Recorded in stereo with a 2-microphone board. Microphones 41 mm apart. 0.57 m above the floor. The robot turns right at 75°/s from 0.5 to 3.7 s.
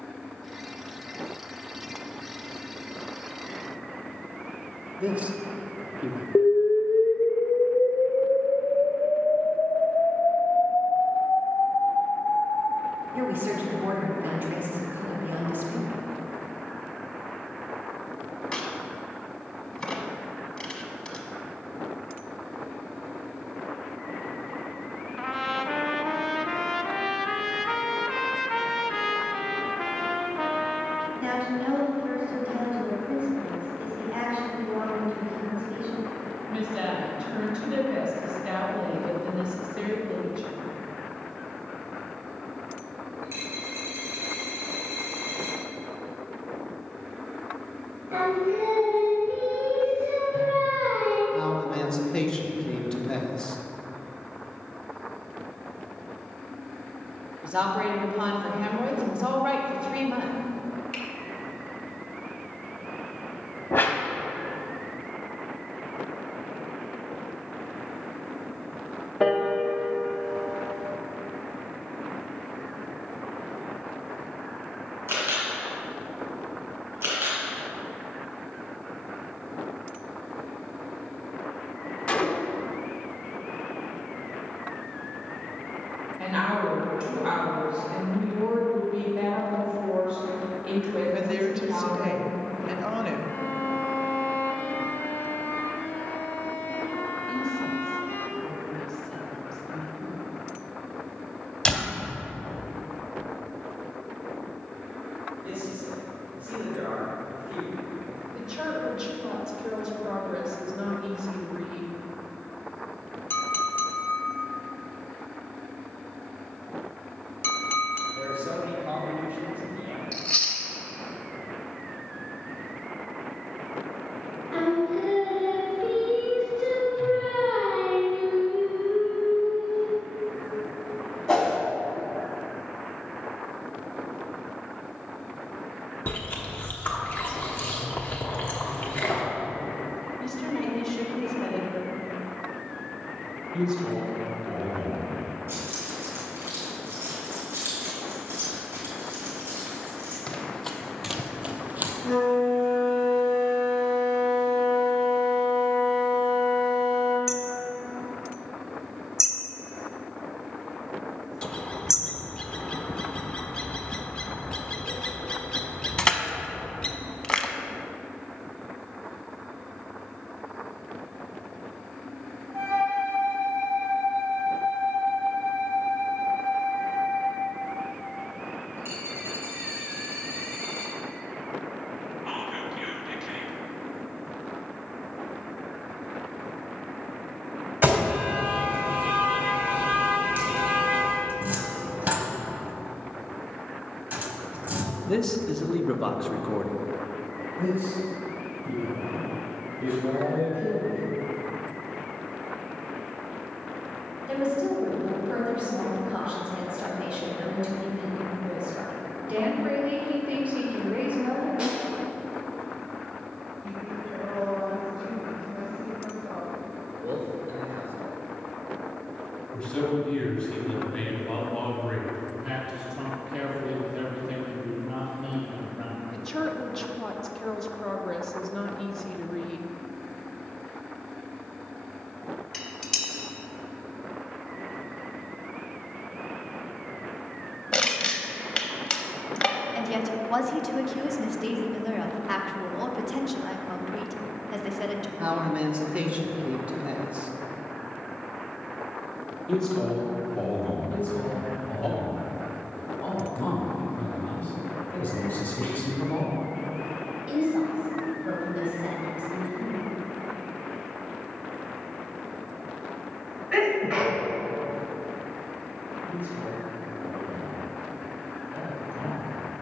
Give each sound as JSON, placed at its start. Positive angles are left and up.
{"t": 5.0, "sound": "a man speaking", "side_deg": -35, "distance_m": 0.7}
{"t": 6.3, "sound": "an explosion", "side_deg": 70, "distance_m": 0.6}
{"t": 13.2, "sound": "a woman speaking", "side_deg": -55, "distance_m": 1.4}
{"t": 18.5, "sound": "a crack", "side_deg": 20, "distance_m": 1.1}
{"t": 25.2, "sound": "a trumpet", "side_deg": -5, "distance_m": 0.5}
{"t": 31.2, "sound": "a woman speaking", "side_deg": -35, "distance_m": 3.0}
{"t": 36.5, "sound": "a woman speaking", "side_deg": -25, "distance_m": 2.5}
{"t": 43.2, "sound": "a dropped coin", "side_deg": -85, "distance_m": 3.0}
{"t": 48.1, "sound": "singing", "side_deg": -75, "distance_m": 2.0}
{"t": 51.3, "sound": "a man speaking", "side_deg": 15, "distance_m": 1.0}
{"t": 57.4, "sound": "a woman speaking", "side_deg": -25, "distance_m": 1.4}
{"t": 60.9, "sound": "a finger snap", "side_deg": 20, "distance_m": 1.6}
{"t": 63.7, "sound": "a whoosh", "side_deg": 55, "distance_m": 0.9}
{"t": 69.2, "sound": "a piano", "side_deg": 0, "distance_m": 1.1}
{"t": 75.1, "sound": "a camera shutter", "side_deg": -75, "distance_m": 3.0}
{"t": 82.1, "sound": "a gunshot", "side_deg": 25, "distance_m": 0.6}
{"t": 86.2, "sound": "a woman speaking", "side_deg": -25, "distance_m": 2.5}
{"t": 91.1, "sound": "a woman speaking", "side_deg": -15, "distance_m": 0.7}
{"t": 93.3, "sound": "a violin", "side_deg": 65, "distance_m": 0.8}
{"t": 97.3, "sound": "a woman speaking", "side_deg": 10, "distance_m": 1.8}
{"t": 101.7, "sound": "a door slam", "side_deg": 20, "distance_m": 1.8}
{"t": 105.4, "sound": "a man speaking", "side_deg": -40, "distance_m": 2.0}
{"t": 108.3, "sound": "a woman speaking", "side_deg": -20, "distance_m": 2.0}
{"t": 113.3, "sound": "a clink", "side_deg": 60, "distance_m": 0.8}
{"t": 118.1, "sound": "a man speaking", "side_deg": -45, "distance_m": 1.7}
{"t": 120.1, "sound": "chewing", "side_deg": 25, "distance_m": 1.2}
{"t": 124.5, "sound": "singing", "side_deg": 0, "distance_m": 1.1}
{"t": 131.3, "sound": "a whoosh", "side_deg": 10, "distance_m": 2.0}
{"t": 136.1, "sound": "chewing", "side_deg": 40, "distance_m": 1.1}
{"t": 140.2, "sound": "a woman speaking", "side_deg": 5, "distance_m": 1.5}
{"t": 143.5, "sound": "a man speaking", "side_deg": -20, "distance_m": 1.6}
{"t": 145.5, "sound": "keys jangling", "side_deg": -80, "distance_m": 3.0}
{"t": 150.3, "sound": "running footsteps", "side_deg": 25, "distance_m": 1.2}
{"t": 152.0, "sound": "a flute", "side_deg": 5, "distance_m": 2.5}
{"t": 157.3, "sound": "hammering", "side_deg": -15, "distance_m": 0.7}
{"t": 161.4, "sound": "a bird", "side_deg": 20, "distance_m": 0.6}
{"t": 166.0, "sound": "crushing", "side_deg": 20, "distance_m": 0.6}
{"t": 172.5, "sound": "a flute", "side_deg": -75, "distance_m": 1.9}
{"t": 178.8, "sound": "a dropped coin", "side_deg": -80, "distance_m": 3.0}
{"t": 182.3, "sound": "whispering", "side_deg": -20, "distance_m": 0.8}
{"t": 187.8, "sound": "an alarm", "side_deg": -50, "distance_m": 2.0}
{"t": 191.3, "sound": "a cupboard door", "side_deg": -45, "distance_m": 1.0}
{"t": 195.1, "sound": "a man speaking", "side_deg": 10, "distance_m": 0.6}
{"t": 197.6, "sound": "a man speaking", "side_deg": -50, "distance_m": 2.5}
{"t": 204.3, "sound": "a woman speaking", "side_deg": -25, "distance_m": 3.0}
{"t": 209.3, "sound": "a woman speaking", "side_deg": -40, "distance_m": 2.5}
{"t": 211.6, "sound": "a snare drum", "side_deg": -25, "distance_m": 2.5}
{"t": 213.6, "sound": "a woman speaking", "side_deg": -25, "distance_m": 2.5}
{"t": 216.9, "sound": "a man speaking", "side_deg": -65, "distance_m": 1.6}
{"t": 219.5, "sound": "a man speaking", "side_deg": 15, "distance_m": 3.0}
{"t": 222.3, "sound": "a man speaking", "side_deg": -20, "distance_m": 1.2}
{"t": 226.1, "sound": "a woman speaking", "side_deg": 10, "distance_m": 0.6}
{"t": 232.5, "sound": "dishes clattering", "side_deg": 10, "distance_m": 1.5}
{"t": 237.7, "sound": "crushing", "side_deg": 20, "distance_m": 0.7}
{"t": 239.8, "sound": "a woman speaking", "side_deg": 0, "distance_m": 0.7}
{"t": 245.2, "sound": "a man speaking", "side_deg": -35, "distance_m": 1.1}
{"t": 249.5, "sound": "a man speaking", "side_deg": 15, "distance_m": 1.4}
{"t": 250.9, "sound": "a man speaking", "side_deg": 35, "distance_m": 1.6}
{"t": 257.3, "sound": "a woman speaking", "side_deg": -30, "distance_m": 3.0}
{"t": 263.5, "sound": "a sneeze", "side_deg": -25, "distance_m": 2.5}
{"t": 266.1, "sound": "a man speaking", "side_deg": -55, "distance_m": 3.0}